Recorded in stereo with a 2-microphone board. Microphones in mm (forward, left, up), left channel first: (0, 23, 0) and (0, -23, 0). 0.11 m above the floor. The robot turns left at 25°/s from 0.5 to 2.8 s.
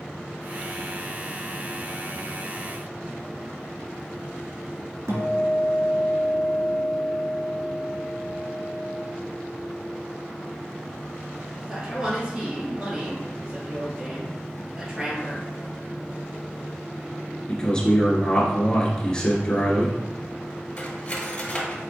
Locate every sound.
5.1 s a guitar: 80° right, 1.6 m
11.7 s a man speaking: 10° right (ahead or behind), 2.0 m
17.5 s a man speaking: 20° left (ahead or behind), 1.5 m
20.8 s cutlery clinking: 30° left (ahead or behind), 1.2 m